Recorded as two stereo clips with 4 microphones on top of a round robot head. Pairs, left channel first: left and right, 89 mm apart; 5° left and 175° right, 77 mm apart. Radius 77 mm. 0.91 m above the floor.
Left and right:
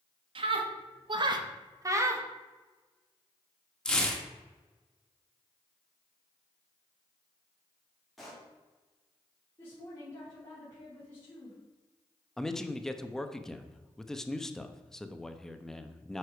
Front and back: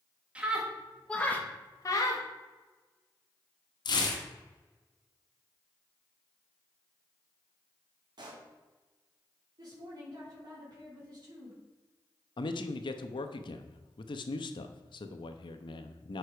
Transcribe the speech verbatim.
I'm itching to get to work again with this new stuff, said the white haired man,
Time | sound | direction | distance
0.3 | a scream | 100° right | 1.6 m
3.9 | tearing paper | 10° left | 1.8 m
8.2 | a pop | straight behind | 2.5 m
9.6 | a woman speaking | 160° left | 3 m
12.4 | a man speaking | 5° left | 0.8 m